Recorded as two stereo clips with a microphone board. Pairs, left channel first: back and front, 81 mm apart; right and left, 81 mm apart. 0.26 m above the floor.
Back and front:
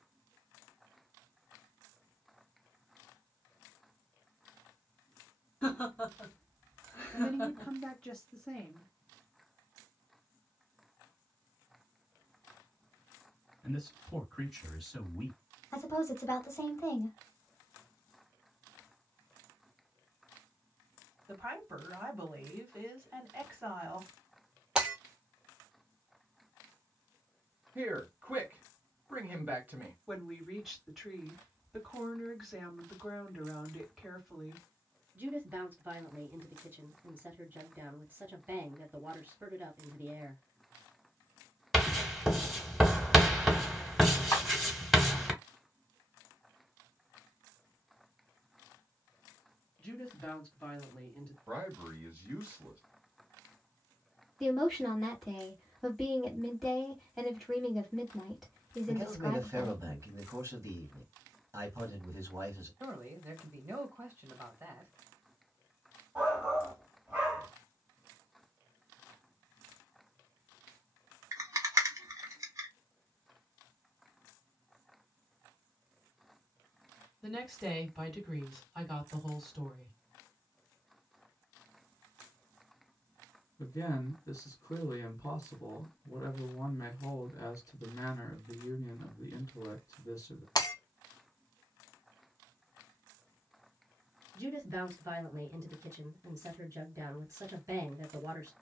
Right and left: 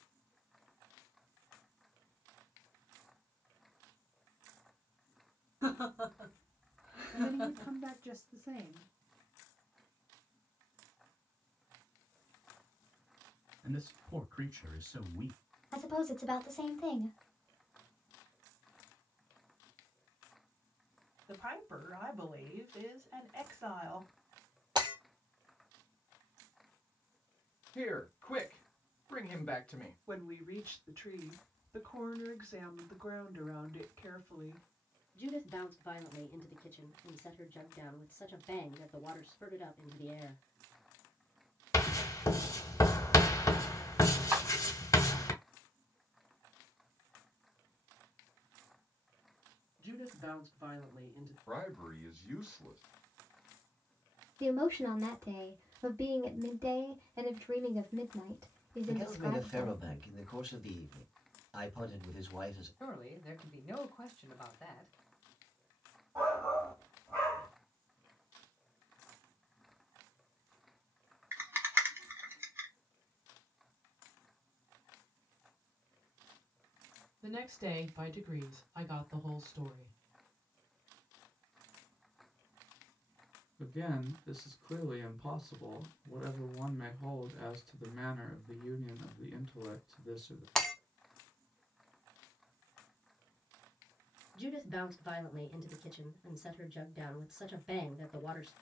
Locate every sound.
5.6 s laughter: 110° left, 2 m; by 7.7 s 165° left, 1.8 m
7.1 s a woman speaking: 105° left, 1.4 m
13.6 s a man speaking: 85° left, 2 m
15.7 s a woman speaking: 175° right, 1.1 m
21.3 s a woman speaking: 55° left, 1.6 m
24.8 s breaking glass: 80° left, 1.3 m
27.8 s a man speaking: 30° right, 1.1 m
30.1 s a woman speaking: 85° left, 1.9 m
35.1 s a woman speaking: 45° right, 1.0 m
41.7 s writing: 90° right, 0.8 m
44.3 s a clap: 135° left, 1.6 m
49.8 s a woman speaking: 115° left, 1.4 m
51.5 s a man speaking: 35° left, 1.5 m
54.4 s a woman speaking: 90° left, 1.7 m
58.9 s a man speaking: 20° left, 1.5 m
62.8 s a man speaking: straight ahead, 1.1 m
66.2 s a shout: 65° left, 2.0 m
71.3 s a rattle: 40° left, 0.8 m
77.2 s a woman speaking: 90° left, 2 m
83.6 s a man speaking: 170° left, 1.8 m
90.5 s breaking glass: 170° right, 0.6 m
94.3 s a woman speaking: 15° left, 1.7 m